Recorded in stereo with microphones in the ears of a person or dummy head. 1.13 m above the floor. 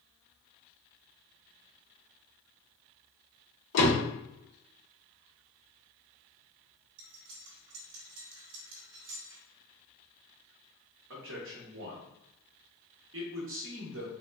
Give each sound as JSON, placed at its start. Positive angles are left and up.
{"t": 3.7, "sound": "a door slam", "side_deg": 80, "distance_m": 1.5}
{"t": 7.0, "sound": "cutlery clinking", "side_deg": -65, "distance_m": 1.0}
{"t": 11.1, "sound": "a man speaking", "side_deg": -65, "distance_m": 0.9}